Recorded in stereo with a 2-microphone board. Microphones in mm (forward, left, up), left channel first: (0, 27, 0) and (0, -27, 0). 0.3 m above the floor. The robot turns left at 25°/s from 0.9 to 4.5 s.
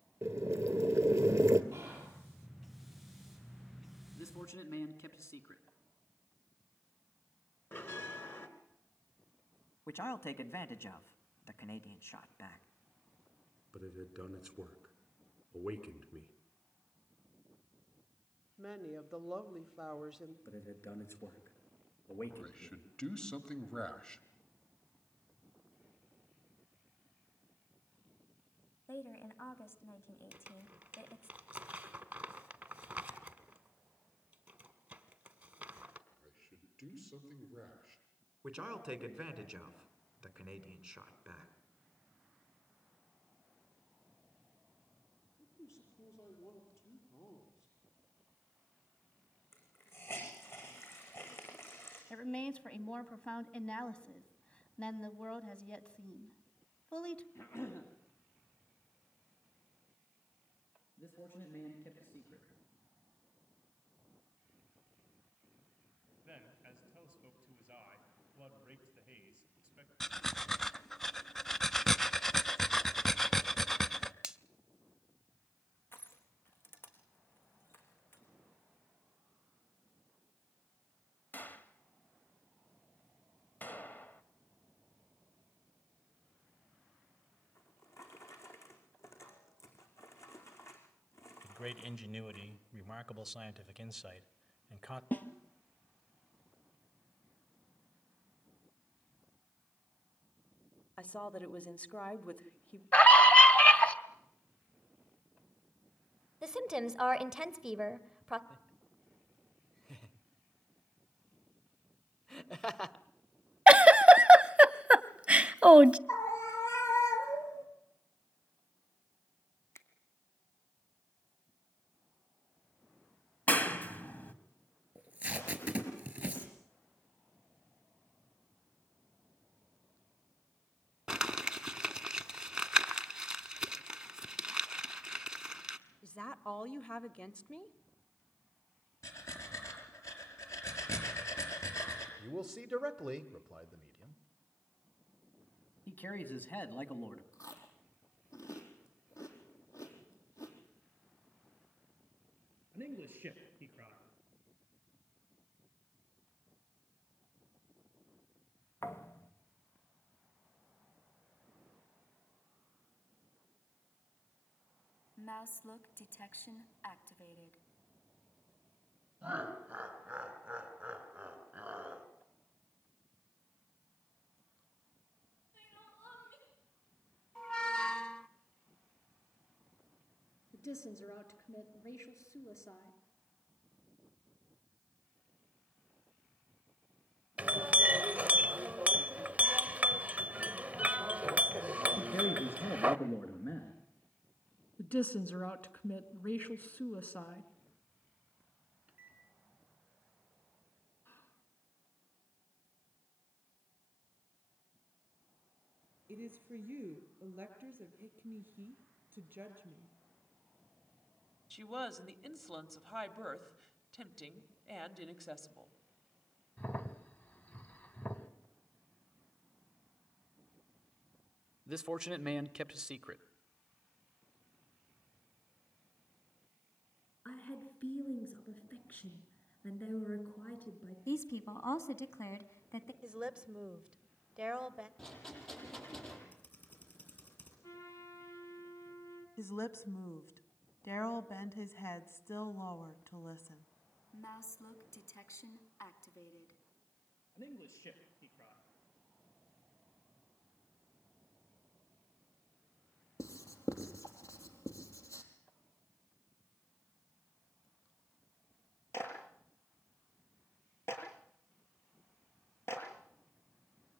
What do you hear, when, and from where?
0.2 s boiling: 65° right (ahead or behind), 1.8 m; by 1.6 s 80° right, 1.8 m
1.7 s whispering: 65° right (ahead or behind), 7.5 m; by 2.2 s 55° right (ahead or behind), 7.5 m
4.2 s a man speaking: 70° left (ahead or behind), 3 m; by 5.7 s 65° left (ahead or behind), 3 m
7.7 s a bell: 45° left (ahead or behind), 3 m
9.9 s a man speaking: 55° left (ahead or behind), 1.9 m
13.7 s a man speaking: 10° right (ahead or behind), 2.5 m
18.6 s a woman speaking: 10° right (ahead or behind), 1.1 m
20.4 s a man speaking: 55° left (ahead or behind), 4.5 m
22.3 s a man speaking: 15° left (ahead or behind), 1.9 m
28.9 s a woman speaking: 55° left (ahead or behind), 2.5 m
30.3 s crumpling: 25° right (ahead or behind), 1.9 m
36.1 s a man speaking: 5° right (ahead or behind), 7.5 m
38.4 s a man speaking: 15° right (ahead or behind), 4 m
45.4 s a man speaking: 70° left (ahead or behind), 6 m
49.5 s a hiss: 50° left (ahead or behind), 8.5 m
52.1 s a woman speaking: 20° left (ahead or behind), 1.9 m
57.4 s a cough: 60° left (ahead or behind), 2.5 m
61.0 s a man speaking: 40° left (ahead or behind), 5.5 m
66.2 s a man speaking: 20° right (ahead or behind), 7 m
70.0 s breathing: 5° left (ahead or behind), 0.7 m
74.2 s a finger snap: 15° right (ahead or behind), 0.9 m
75.9 s crushing: 45° left (ahead or behind), 4 m
81.3 s a gunshot: 35° left (ahead or behind), 1.5 m
87.5 s a drawer: 70° left (ahead or behind), 5 m
91.4 s a man speaking: 5° right (ahead or behind), 1.0 m
95.1 s a snare drum: 35° left (ahead or behind), 2.5 m
101.0 s a woman speaking: 25° left (ahead or behind), 1.4 m
102.9 s a scream: 30° left (ahead or behind), 2 m
106.4 s a woman speaking: 10° right (ahead or behind), 1.0 m
108.5 s laughter: 10° left (ahead or behind), 1.0 m
113.7 s a giggle: 25° right (ahead or behind), 0.6 m
116.1 s a scream: 70° left (ahead or behind), 6 m
119.8 s a finger snap: 55° left (ahead or behind), 2 m
123.5 s a clap: 30° left (ahead or behind), 2.0 m
125.0 s tape being pulled: 25° right (ahead or behind), 5.5 m
131.1 s crumpling: 15° right (ahead or behind), 1.4 m
136.0 s a woman speaking: 20° left (ahead or behind), 1.0 m
139.0 s breathing: 75° left (ahead or behind), 6 m
142.2 s a man speaking: 10° right (ahead or behind), 1.4 m
145.9 s a man speaking: 35° left (ahead or behind), 2.5 m
147.3 s chewing: 80° left, 4.5 m
152.7 s a man speaking: 35° right (ahead or behind), 5 m
158.8 s a thud: 50° left (ahead or behind), 3 m
165.2 s a woman speaking: 40° left (ahead or behind), 1.9 m
169.2 s laughter: 25° right (ahead or behind), 4 m
175.5 s crying: 40° left (ahead or behind), 9.5 m
177.3 s a squeak: 20° left (ahead or behind), 0.6 m
180.5 s a woman speaking: 70° left (ahead or behind), 4.5 m
187.4 s a clink: 25° right (ahead or behind), 0.8 m
192.0 s a man speaking: 40° left (ahead or behind), 3.5 m
194.8 s a woman speaking: 30° left (ahead or behind), 3 m
198.9 s a microwave: 30° right (ahead or behind), 3 m
201.1 s whispering: 40° left (ahead or behind), 4 m
206.1 s a woman speaking: 40° right (ahead or behind), 5 m
211.5 s a woman speaking: centre (ahead or behind), 1.8 m
216.6 s a crack: 35° left (ahead or behind), 1.7 m
221.7 s a man speaking: 15° right (ahead or behind), 0.9 m
227.2 s a woman speaking: 35° left (ahead or behind), 5 m
231.1 s a woman speaking: 65° left (ahead or behind), 2 m
233.0 s a woman speaking: 20° right (ahead or behind), 1.1 m
235.0 s a rattle: 10° left (ahead or behind), 9 m
236.3 s typing on a keyboard: 40° left (ahead or behind), 7.5 m
237.6 s a trumpet: 80° left, 3.5 m
239.4 s a woman speaking: 55° left (ahead or behind), 1.8 m
244.1 s a woman speaking: 70° left (ahead or behind), 2.5 m
247.3 s a man speaking: 70° left (ahead or behind), 5.5 m
253.2 s writing: 85° left, 3.5 m
258.9 s a clap: 50° left (ahead or behind), 6.5 m